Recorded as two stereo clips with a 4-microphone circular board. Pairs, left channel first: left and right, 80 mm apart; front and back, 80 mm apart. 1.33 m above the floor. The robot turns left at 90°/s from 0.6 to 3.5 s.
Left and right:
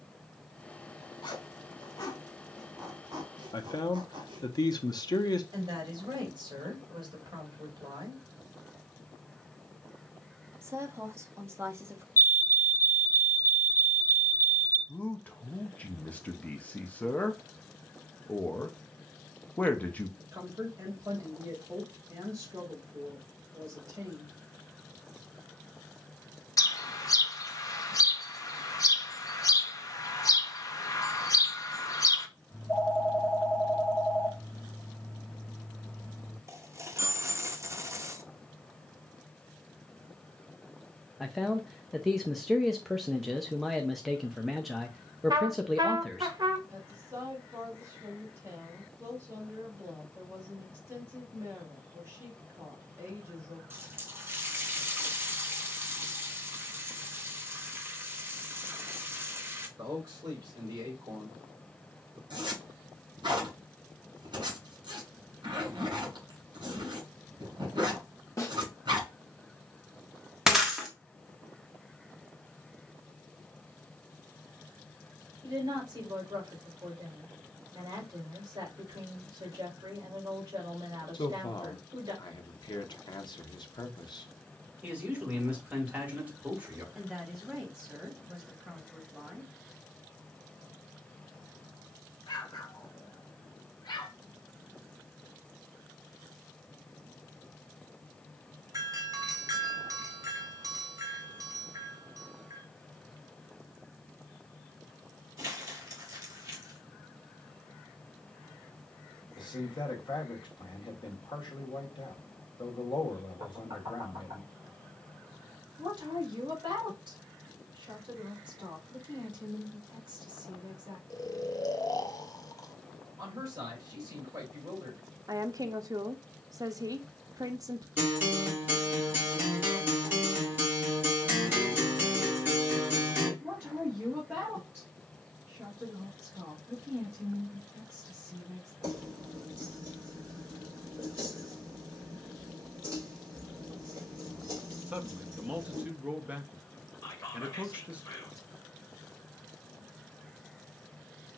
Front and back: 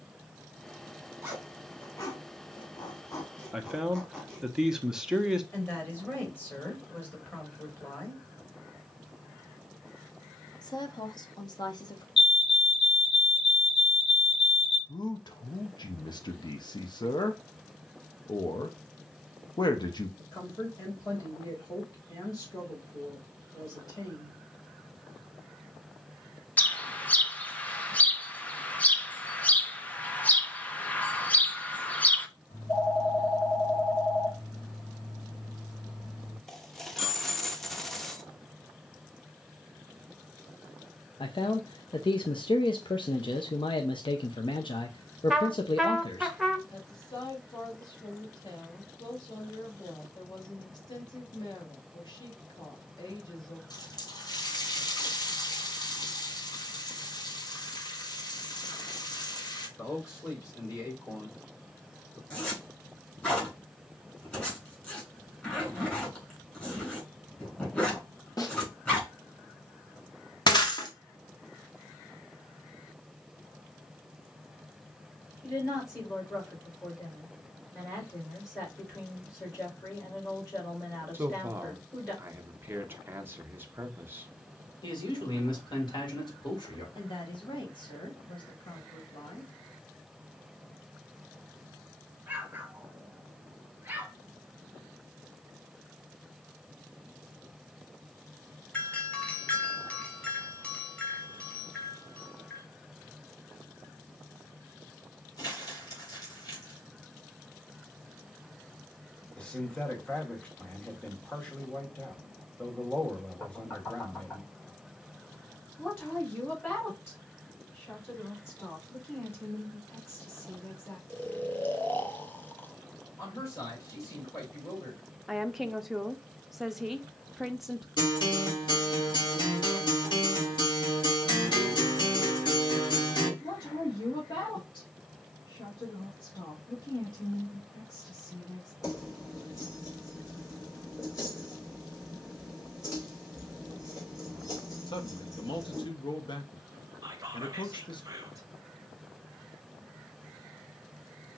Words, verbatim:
I found that these mysterious... And that is right, sir, was the prompt reply. Serve hot on slices of... Who told you, Mister Beastie, sir? Or, where did you... Comfort and plenty we had hoped and struggled for was attained. I found that these mysterious personages, whom I had mistaken for magi, were principally authors. At the side farthest from the town, close under a bluff, there was an extensive meadow where sheep caught ages old. The oak sleeps in the acorn. He did not see Lord Rufford before dinner, and at dinner sat between Sir Geoffrey and an old gentleman out of so Stamford, who died. I have appeared to answer his purpose. He is usually in Miss Plantagenet's poultry yard. And that is right, sir, was the prompt reply. The synthetic fabrics plant had been partially wiped out, though the lower levels underground had been. What are you about? shouted Red Stalk, looking at him in ecstasy exactly. On her side, she seemed quite bewildered. I am King O'Toole, says he, Prince and... What are you about? shouted Red Stalk, looking at him in ecstasy exactly. Suddenly, the multitude rolled backward and approached his...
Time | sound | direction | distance
1.2 | a zipper | 125° left | 1.8 m
3.5 | a man speaking | 100° left | 0.7 m
5.5 | a woman speaking | 65° right | 2 m
10.6 | a woman speaking | 30° right | 1.0 m
12.2 | a fire alarm | 90° right | 1.0 m
14.9 | a man speaking | 20° left | 0.6 m
20.2 | a woman speaking | 40° right | 2 m
26.6 | a bird | 65° left | 0.6 m
32.5 | a phone ringing | 25° left | 1.6 m
36.5 | a dropped coin | 85° right | 0.7 m
41.2 | a man speaking | straight ahead | 0.5 m
45.3 | a trumpet | 95° right | 0.8 m
46.7 | a woman speaking | 35° right | 2.5 m
53.7 | a running tap | 30° right | 0.8 m
59.8 | a man speaking | 45° right | 3.5 m
62.3 | a zipper | 70° right | 3.5 m
68.4 | a snare drum | 40° left | 1.3 m
70.5 | breaking glass | 5° right | 1.3 m
75.4 | a woman speaking | 50° right | 3.5 m
81.1 | a man speaking | 115° left | 0.8 m
84.8 | a man speaking | 20° right | 2 m
87.0 | a woman speaking | 10° right | 1.7 m
92.3 | an explosion | 115° left | 0.8 m
98.7 | a doorbell | 70° right | 1.1 m
105.4 | crumpling | 40° right | 3 m
109.4 | a man speaking | 75° left | 1.5 m
113.4 | knocking | 50° right | 3 m
115.8 | a woman speaking | 65° right | 3.5 m
121.1 | snoring | 60° left | 0.5 m
123.2 | a man speaking | 50° right | 3 m
125.3 | a woman speaking | 95° right | 0.6 m
128.0 | a guitar | 25° right | 2.5 m
133.4 | a woman speaking | 25° right | 1.8 m
138.8 | keys jangling | 45° right | 3.5 m
144.9 | a man speaking | 15° right | 0.8 m
147.0 | whispering | 135° left | 1.0 m